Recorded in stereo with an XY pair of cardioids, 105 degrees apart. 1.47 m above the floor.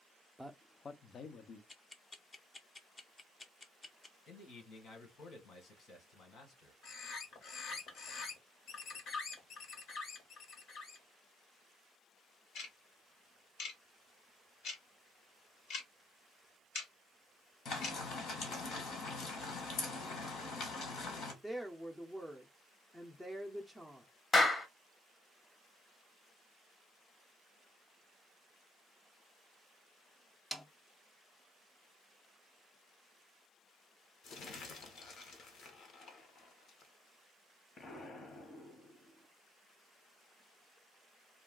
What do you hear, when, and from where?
0.4 s a man speaking: 5° right, 0.6 m; by 1.6 s 75° left, 0.8 m
1.7 s ticking: 25° left, 0.6 m
4.3 s a man speaking: 60° left, 1.5 m
6.8 s a bird: 60° left, 1.1 m
12.6 s ticking: 70° left, 1.3 m
17.6 s frying: 65° left, 1.5 m
21.4 s a woman speaking: 5° left, 0.6 m
24.3 s a clap: 25° left, 0.9 m
30.5 s a snare drum: straight ahead, 0.5 m
34.2 s crumpling: 60° left, 0.9 m
37.8 s an explosion: 40° left, 1.0 m